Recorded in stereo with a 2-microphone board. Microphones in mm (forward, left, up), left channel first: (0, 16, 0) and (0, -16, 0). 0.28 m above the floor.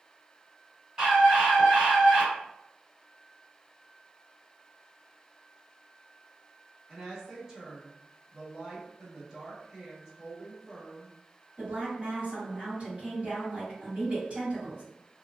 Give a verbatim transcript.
And as they turned, the light and the dark hands holding firm. The black mass on the mountain came down like amoebic tentacles.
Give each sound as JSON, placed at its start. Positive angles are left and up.
{"t": 1.0, "sound": "a scream", "side_deg": -15, "distance_m": 1.2}
{"t": 6.9, "sound": "a woman speaking", "side_deg": -20, "distance_m": 1.2}
{"t": 11.6, "sound": "a woman speaking", "side_deg": -35, "distance_m": 1.6}